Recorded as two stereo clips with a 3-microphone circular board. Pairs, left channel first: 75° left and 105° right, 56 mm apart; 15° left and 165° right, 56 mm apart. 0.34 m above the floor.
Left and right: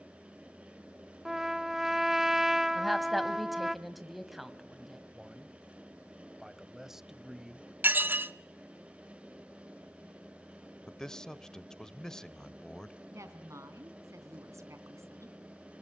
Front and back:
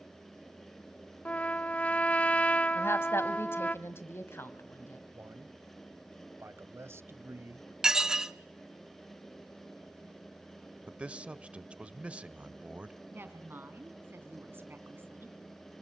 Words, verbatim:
Perhaps that will be taken into the account one day. One, by the less degree. But this substance was missing on board. Never mind, said Lewis recklessly.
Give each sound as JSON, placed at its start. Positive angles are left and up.
{"t": 1.2, "sound": "a trumpet", "azimuth_deg": -25, "distance_m": 0.6}
{"t": 2.8, "sound": "a woman speaking", "azimuth_deg": -15, "distance_m": 1.8}
{"t": 5.1, "sound": "a man speaking", "azimuth_deg": 175, "distance_m": 1.5}
{"t": 7.8, "sound": "dishes clattering", "azimuth_deg": -90, "distance_m": 0.9}
{"t": 10.9, "sound": "a man speaking", "azimuth_deg": 145, "distance_m": 1.0}
{"t": 13.1, "sound": "a woman speaking", "azimuth_deg": -120, "distance_m": 3.5}